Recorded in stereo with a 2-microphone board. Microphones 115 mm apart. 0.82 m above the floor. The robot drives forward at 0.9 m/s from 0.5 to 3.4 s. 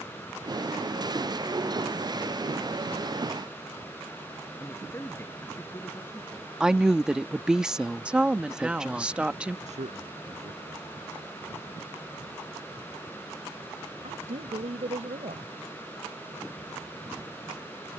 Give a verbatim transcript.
I knew that it would be so, Solomon said Owl John. Stopped him. I don't believe it is real.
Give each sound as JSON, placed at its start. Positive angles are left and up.
{"t": 4.6, "sound": "a man speaking", "side_deg": 20}
{"t": 6.6, "sound": "a woman speaking", "side_deg": -5}
{"t": 8.1, "sound": "a woman speaking", "side_deg": -10}
{"t": 9.7, "sound": "a man speaking", "side_deg": -85}
{"t": 14.0, "sound": "a woman speaking", "side_deg": -80}